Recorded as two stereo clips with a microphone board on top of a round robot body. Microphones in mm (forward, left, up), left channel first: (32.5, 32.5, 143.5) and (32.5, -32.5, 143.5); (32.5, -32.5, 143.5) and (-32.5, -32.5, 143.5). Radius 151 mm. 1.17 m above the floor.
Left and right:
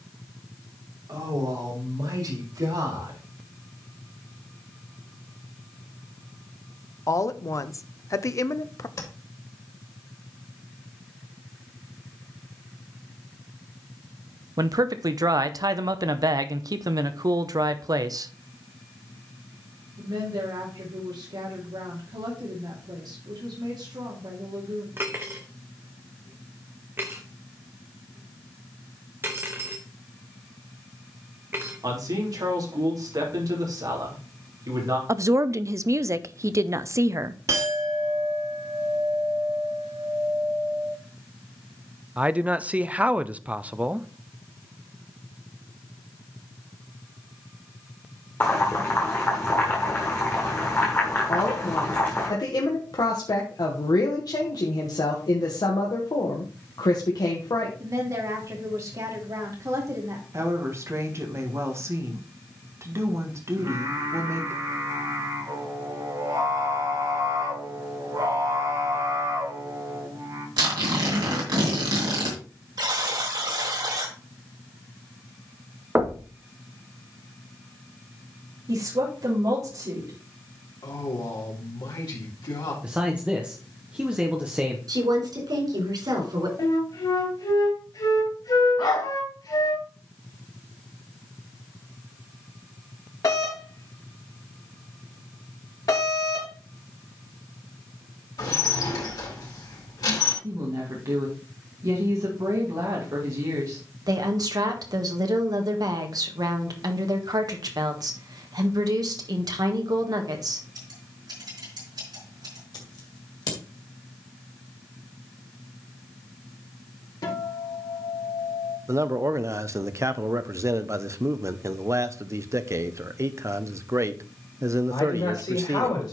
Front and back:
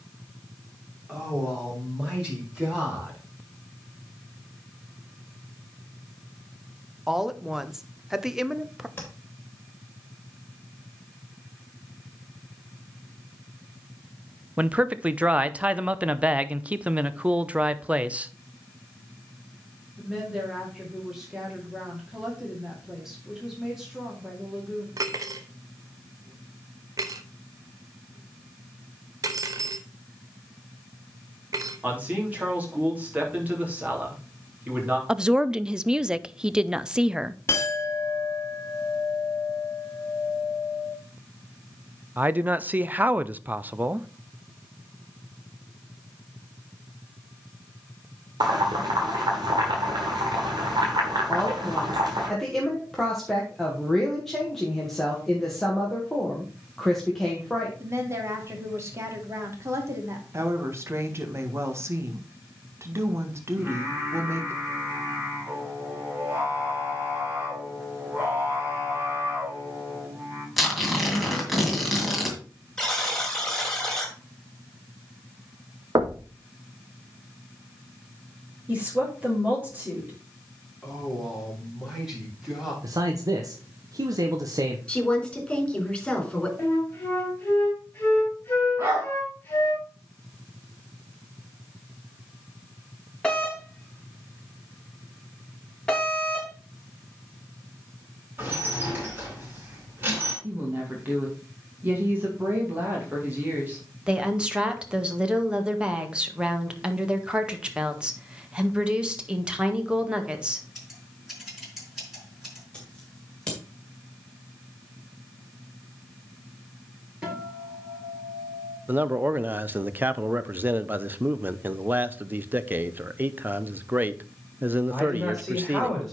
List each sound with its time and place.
1.1 s a man speaking: 105° right, 3.5 m
7.1 s a woman speaking: 95° left, 0.8 m
9.0 s tapping: 60° left, 2.5 m
14.6 s a man speaking: 110° right, 0.8 m
20.0 s a woman speaking: 100° right, 2.5 m
25.0 s cutlery clinking: 150° right, 0.6 m
31.8 s a man speaking: 115° right, 3.5 m
35.1 s a woman speaking: 105° right, 0.7 m
37.5 s a clink: 50° right, 1.4 m
42.2 s a man speaking: 140° right, 0.6 m
48.4 s boiling: 155° left, 1.3 m
51.3 s a woman speaking: 85° left, 1.7 m
57.8 s a woman speaking: 130° right, 2.5 m
60.3 s a woman speaking: 135° right, 1.8 m
63.6 s singing: 115° right, 4.5 m
70.6 s tearing paper: 90° right, 2 m
72.8 s a buzzer: 80° right, 2 m
76.0 s knocking: 155° right, 1.3 m
78.7 s a woman speaking: 115° right, 4 m
80.8 s a man speaking: 95° left, 3 m
82.8 s a man speaking: 160° right, 1.3 m
84.9 s a woman speaking: 80° right, 4.5 m
86.6 s a flute: 60° left, 4 m
88.8 s a dog barking: 120° left, 1.7 m
93.2 s a doorbell: 75° left, 2.5 m
98.4 s dishes clattering: 120° left, 4.5 m
100.4 s a woman speaking: 120° right, 2 m
104.1 s a woman speaking: 105° right, 1.7 m
110.8 s scissors: 95° right, 4.5 m
112.7 s scissors: 75° left, 2 m
117.2 s a guitar: 105° left, 3.5 m
118.9 s a man speaking: 125° right, 0.8 m
124.9 s a man speaking: 85° left, 4 m